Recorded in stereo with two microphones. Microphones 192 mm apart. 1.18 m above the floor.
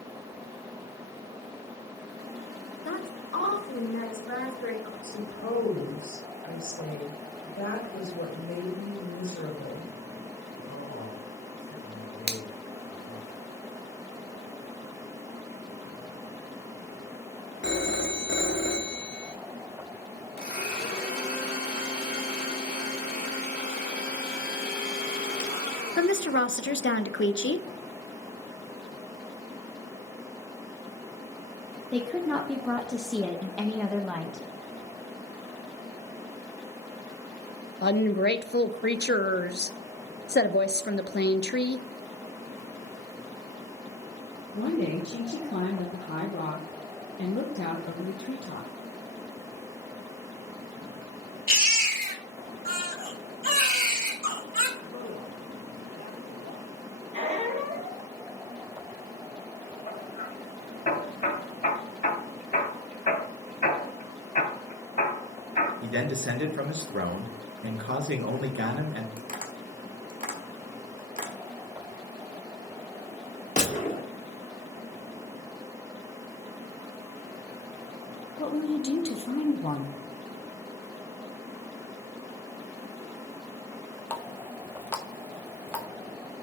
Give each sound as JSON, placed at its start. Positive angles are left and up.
{"t": 2.9, "sound": "a woman speaking", "side_deg": 80, "distance_m": 1.0}
{"t": 5.0, "sound": "a woman speaking", "side_deg": 85, "distance_m": 4.0}
{"t": 10.6, "sound": "a man speaking", "side_deg": 80, "distance_m": 4.0}
{"t": 12.3, "sound": "a finger snap", "side_deg": -60, "distance_m": 0.6}
{"t": 17.6, "sound": "a phone ringing", "side_deg": 70, "distance_m": 0.8}
{"t": 20.4, "sound": "a blender", "side_deg": 55, "distance_m": 2.0}
{"t": 26.0, "sound": "a woman speaking", "side_deg": 80, "distance_m": 0.6}
{"t": 31.9, "sound": "a woman speaking", "side_deg": 0, "distance_m": 0.8}
{"t": 37.8, "sound": "a woman speaking", "side_deg": 60, "distance_m": 0.5}
{"t": 44.5, "sound": "a woman speaking", "side_deg": 70, "distance_m": 1.1}
{"t": 51.5, "sound": "a baby crying", "side_deg": -50, "distance_m": 1.6}
{"t": 54.8, "sound": "a man speaking", "side_deg": 35, "distance_m": 3.0}
{"t": 57.1, "sound": "a squeak", "side_deg": -35, "distance_m": 2.0}
{"t": 59.9, "sound": "hammering", "side_deg": 45, "distance_m": 3.5}
{"t": 65.8, "sound": "a man speaking", "side_deg": -75, "distance_m": 1.1}
{"t": 69.2, "sound": "tapping", "side_deg": -45, "distance_m": 1.7}
{"t": 73.6, "sound": "a gunshot", "side_deg": 40, "distance_m": 1.6}
{"t": 78.4, "sound": "a woman speaking", "side_deg": 30, "distance_m": 0.8}
{"t": 84.1, "sound": "a running tap", "side_deg": 10, "distance_m": 0.8}